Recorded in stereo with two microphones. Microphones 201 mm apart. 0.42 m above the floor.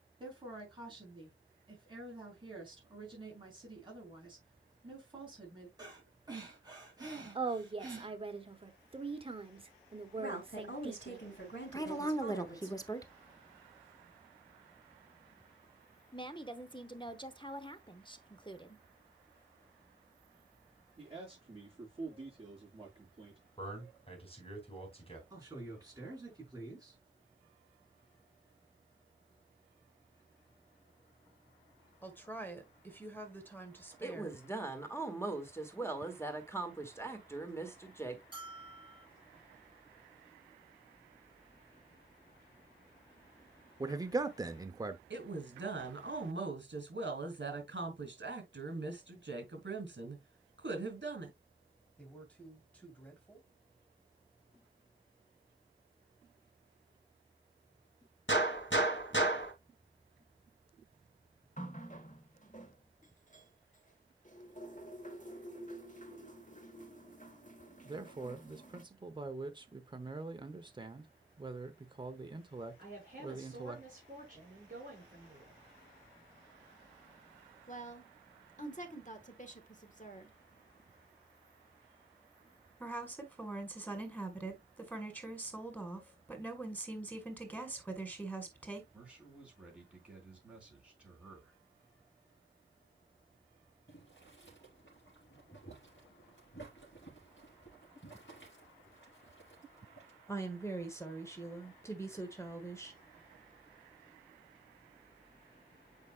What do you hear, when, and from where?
0.2 s a woman speaking: 25° right (ahead or behind), 5 m
5.8 s breathing: 20° right (ahead or behind), 4 m
7.3 s a woman speaking: 25° right (ahead or behind), 1.1 m
10.2 s a woman speaking: 60° left (ahead or behind), 3 m
11.7 s a woman speaking: 20° left (ahead or behind), 0.9 m
16.1 s a woman speaking: 25° left (ahead or behind), 0.8 m
21.0 s a man speaking: 25° right (ahead or behind), 6 m
23.6 s a man speaking: 30° left (ahead or behind), 3.5 m
25.3 s a man speaking: 15° right (ahead or behind), 6.5 m
32.0 s a woman speaking: 10° left (ahead or behind), 1.7 m
34.0 s a woman speaking: 15° left (ahead or behind), 1.4 m
38.3 s a bell: 25° right (ahead or behind), 5.5 m
43.8 s a man speaking: 20° right (ahead or behind), 0.7 m
45.1 s a woman speaking: 65° right (ahead or behind), 2.5 m
52.0 s a man speaking: 5° left (ahead or behind), 3 m
58.3 s a gunshot: 70° left (ahead or behind), 2.5 m
61.6 s a running tap: 40° left (ahead or behind), 1.0 m
67.8 s a man speaking: 25° right (ahead or behind), 0.9 m
72.8 s a woman speaking: 40° right (ahead or behind), 5 m
77.7 s a woman speaking: 40° left (ahead or behind), 1.4 m
82.8 s a woman speaking: 10° left (ahead or behind), 2.0 m
88.9 s a man speaking: 5° right (ahead or behind), 4.5 m
93.9 s boiling: 65° left (ahead or behind), 3.5 m
100.3 s a woman speaking: 15° left (ahead or behind), 1.5 m